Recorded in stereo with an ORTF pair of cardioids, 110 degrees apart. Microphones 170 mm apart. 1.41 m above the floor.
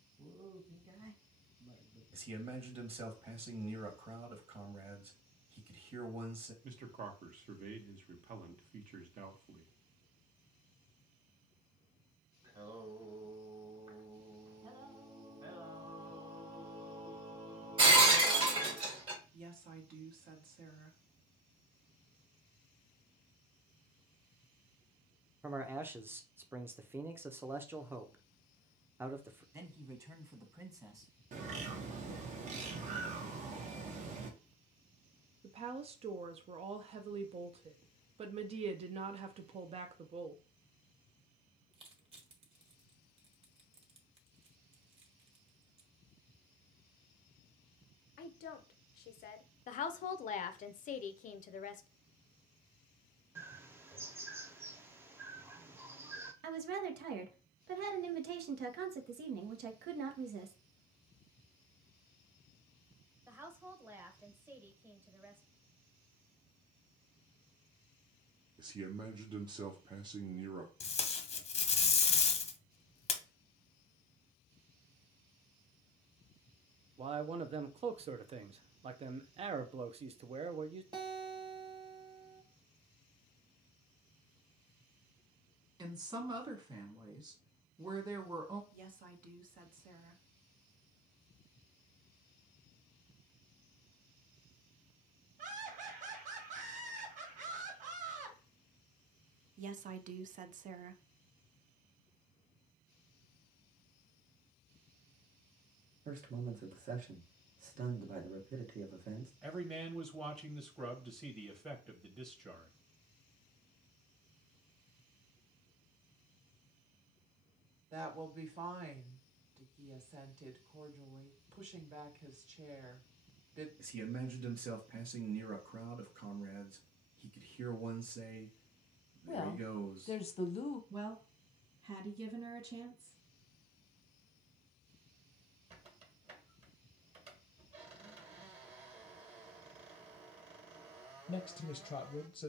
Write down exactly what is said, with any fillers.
Whoa, pink eye. As he imagined himself passing near a crowd of comrades, he could hear one say, Mister Crocker surveyed his repellent features doubtfully. Hello. Hello. Hello. Yes, I do, said Sarah. From our ashes springs the phoenix of celestial hope. Out of the fr- Then he returned for the princess. The palace doors were all heavily bolted, but Medea did not have to pull back the bolt. I don't, she said. The household laughed, and Sadie came to the rescue. I was rather tired, but had an invitation to a concert this evening, which I could not resist. The household laughed, and Sadie came to the rescue. As he imagined himself passing near a... Why, one of them cloak sort of things, like them Arab blokes used to wear, were you... In some other families, where there were... Oh, yes, I do, said Sarah. Yes, I do, said Sarah. First moments of the session, stunned by the rapidity of events. Every man was watching the scrub to see the effect of the discharge. That will be fine, Dicky assented cordially, pushing back his chair. Did... As he imagined himself passing near a crowd of comrades, he could hear one say, there well, he goes. There's the Lou. Well, had he given her a chance? Next to Miss Trotwood, said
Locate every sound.
0.2 s a man speaking: 30° right, 1.7 m
2.1 s a man speaking: 35° right, 1.7 m
6.6 s a man speaking: 50° right, 1.1 m
12.4 s singing: 25° right, 1.7 m
17.8 s breaking glass: 30° right, 1.6 m
19.3 s a woman speaking: 60° right, 1.3 m
25.4 s a man speaking: 10° right, 0.7 m
29.5 s a man speaking: 20° right, 1.3 m
31.3 s a bird: 45° right, 1.0 m
35.4 s a woman speaking: 35° right, 0.6 m
41.7 s crushing: 30° right, 1.3 m
48.2 s a woman speaking: 70° left, 0.8 m
49.7 s a woman speaking: 50° left, 0.6 m
53.4 s a bird: 10° right, 0.6 m
56.4 s a woman speaking: 70° right, 1.0 m
63.3 s a woman speaking: 10° right, 1.0 m
68.6 s a man speaking: 25° right, 0.7 m
70.8 s tape being pulled: 40° left, 0.8 m
77.0 s a man speaking: 35° right, 0.6 m
80.9 s a guitar: 25° right, 1.1 m
85.8 s a woman speaking: 25° right, 1.5 m
88.7 s a woman speaking: 55° right, 1.1 m
95.4 s laughter: 45° right, 1.6 m
99.6 s a woman speaking: 50° right, 0.6 m
106.0 s a man speaking: 50° right, 1.2 m
109.4 s a man speaking: 15° right, 1.1 m
117.9 s a woman speaking: 40° right, 1.5 m
123.8 s a man speaking: 55° right, 1.1 m
129.3 s a woman speaking: 35° left, 0.8 m
130.9 s a woman speaking: 30° right, 1.8 m
135.7 s a squeak: 35° right, 1.6 m
141.3 s a man speaking: 30° left, 0.8 m